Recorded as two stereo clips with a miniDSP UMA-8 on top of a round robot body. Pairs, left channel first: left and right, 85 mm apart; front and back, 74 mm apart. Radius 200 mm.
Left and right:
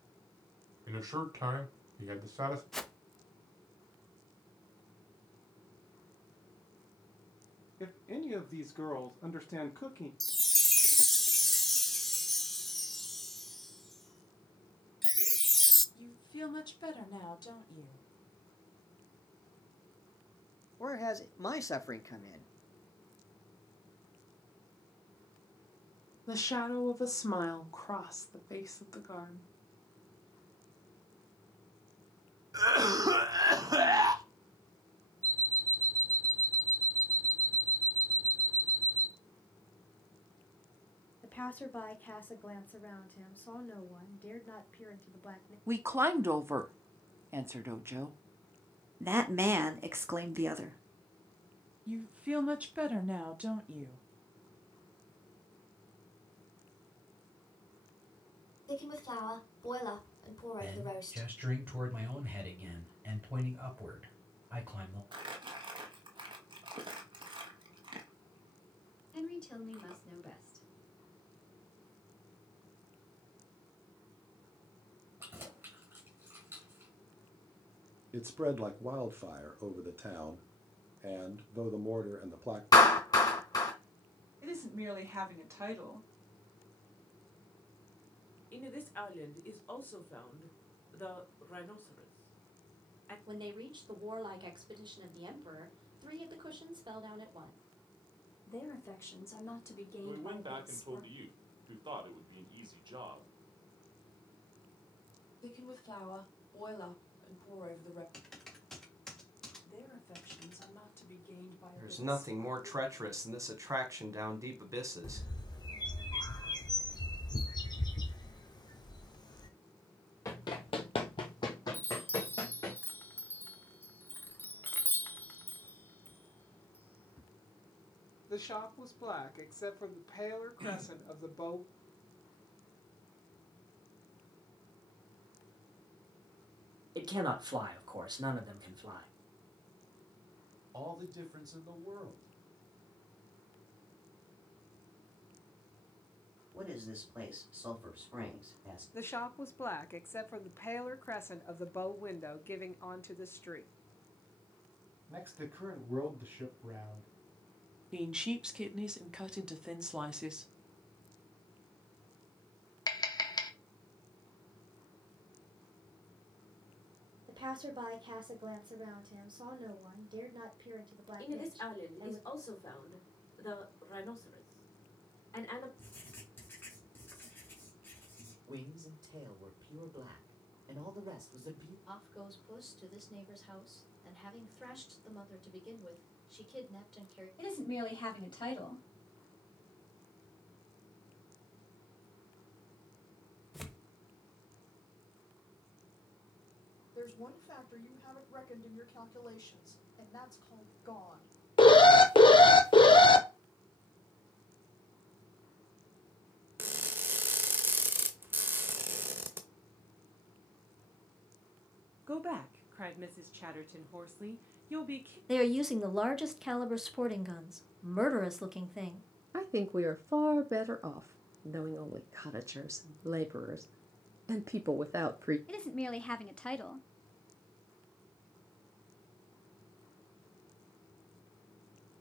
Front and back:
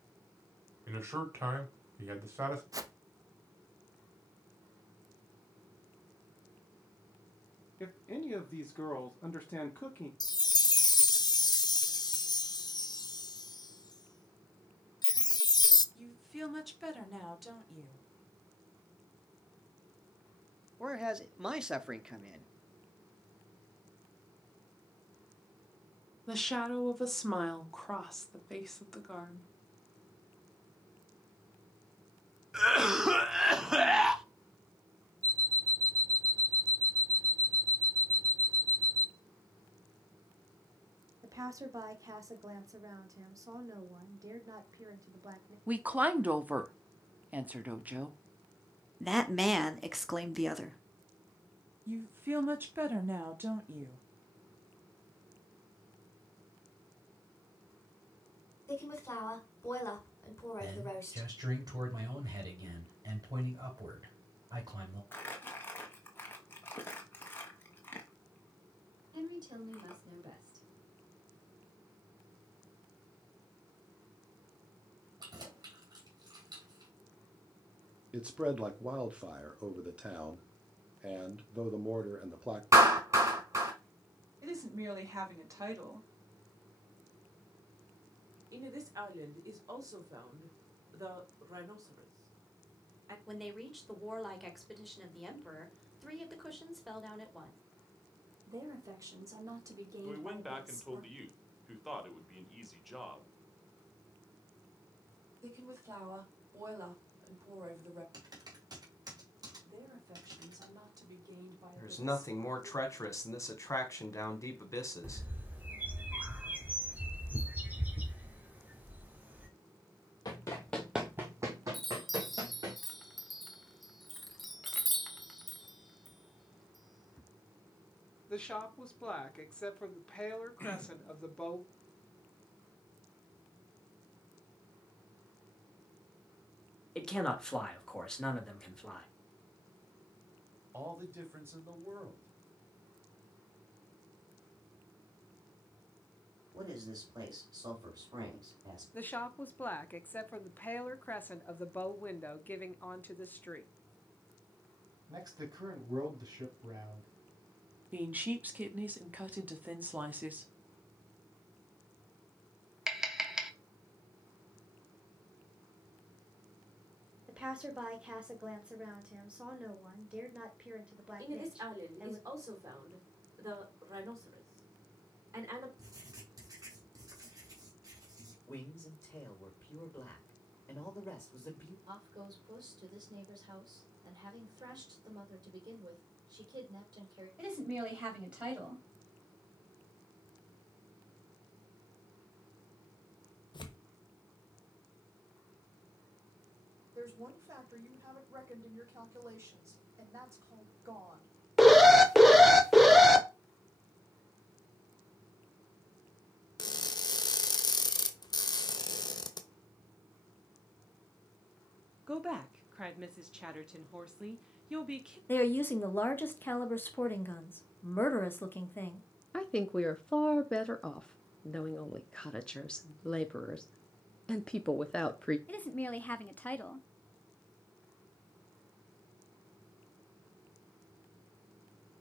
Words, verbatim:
In a short time, he had the status. If any of these girls understand cooking... You feel much better now, don't you? Where has my suffering come in? The shadow of a smile crossed the face of the guard. The passerby cast a glance around him, saw no one, dared not peer into the blackness. We climbed over, answered Ojo. That man, exclaimed the other. You feel much better now, don't you? Thicken with flour, boil up, and pour over the roast. Gesturing toward my own head again, and pointing upward, I climbed the... Henry Tilney must know best. It spread like wildfire over the town, and though the mortar and the plaque... It isn't merely having a title. In this island is also found the rhinoceros. When they reached the warlike expedition of the Emperor, three of the cushions fell down at once. Their affections are not to be gained. We went back and told the youth, who thought it would be an easy job. Thicken with flour, boil up, and pour over the rep. Their affections are not to be gained by. There's nothing more treacherous than this attraction down deep abysses. The shop was black, except for the paler crescent of the boat. It cannot fly, of course. None of them can fly. All the difference in the world. What is this place? Sulphur Springs? Asked. The shop was black, except for the paler crescent of the bow window giving onto the street. Next, the current whirled the ship round. Being sheep's kidneys and cut into thin slices. The passerby cast a glance around him, saw no one, dared not peer into the black. In this island is also found the rhinoceros, an animal. Wings and tail were pure black, and all the rest was a beauty. Off goes Puss to this neighbor's house, and having thrashed the mother to begin with, she kidnapped and carried. It isn't merely having a title. There's one factor you haven't reckoned in your calculations, and that's called gone. Go back, cried Missus Chatterton hoarsely. You'll be ki- They are using the largest caliber sporting guns. Murderous looking thing. I think we are far better off knowing only cottagers, laborers, and people without pre- It isn't merely having a title.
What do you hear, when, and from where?
0.9 s a man speaking: 130° right, 2.5 m
2.7 s a whoosh: 175° left, 0.9 m
7.8 s a man speaking: 50° left, 1.4 m
10.2 s a chime: 5° left, 0.5 m
15.9 s a woman speaking: 90° left, 2.0 m
20.8 s a man speaking: 105° left, 1.0 m
26.3 s a woman speaking: 85° left, 1.7 m
32.5 s a cough: 100° right, 1.2 m
35.2 s an alarm clock: 140° right, 0.9 m
41.2 s a woman speaking: 155° left, 1.5 m
45.7 s a woman speaking: 125° right, 1.1 m
49.0 s a woman speaking: 95° right, 1.2 m
51.9 s a woman speaking: 150° right, 1.1 m
58.7 s a woman speaking: 55° left, 3 m
60.6 s a man speaking: 150° right, 3.5 m
65.1 s crumpling: 60° right, 1.3 m
69.1 s a woman speaking: 170° left, 3 m
75.2 s keys jangling: 155° right, 3.5 m
78.1 s a man speaking: 120° right, 1.4 m
82.7 s a clap: 135° left, 3.5 m
84.4 s a woman speaking: 145° right, 2.5 m
88.5 s a woman speaking: 155° left, 2.5 m
93.3 s a woman speaking: 90° right, 2 m
98.5 s a woman speaking: 145° left, 3 m
100.0 s a man speaking: 90° right, 1.8 m
105.4 s a woman speaking: 130° left, 3.5 m
108.1 s typing on a keyboard: 175° left, 3 m
109.6 s a woman speaking: 150° left, 3 m
111.8 s a man speaking: 40° right, 1.9 m
115.0 s a bird: 115° left, 1.4 m
120.2 s running footsteps: 35° left, 1.1 m; by 122.7 s 150° left, 3 m
121.7 s a chime: 90° left, 1.2 m
128.3 s a woman speaking: 75° left, 1.9 m
130.6 s throat clearing: 65° right, 1.1 m
136.9 s a man speaking: 80° right, 2 m
140.7 s a man speaking: 125° right, 2.5 m
146.5 s a man speaking: 155° right, 3 m
148.9 s a woman speaking: 50° left, 1.1 m
155.1 s a man speaking: 155° right, 3.5 m
157.9 s a woman speaking: 155° right, 1.5 m
162.9 s tapping: 100° left, 1.1 m
167.3 s a woman speaking: 105° right, 1.8 m
171.2 s a woman speaking: 135° left, 3.5 m
175.8 s writing: 155° left, 3 m
178.5 s a man speaking: 60° right, 2 m
181.9 s a woman speaking: 175° right, 3 m
187.4 s a woman speaking: 110° left, 3 m
193.5 s tearing paper: straight ahead, 0.8 m
196.9 s a woman speaking: 130° left, 3 m
201.6 s an alarm: 90° left, 1.1 m
206.6 s crushing: 25° right, 0.9 m
212.1 s a woman speaking: 115° right, 1.2 m
215.3 s a woman speaking: 10° right, 1.4 m
219.3 s a woman speaking: 70° right, 1.0 m
225.5 s a woman speaking: 30° left, 1.0 m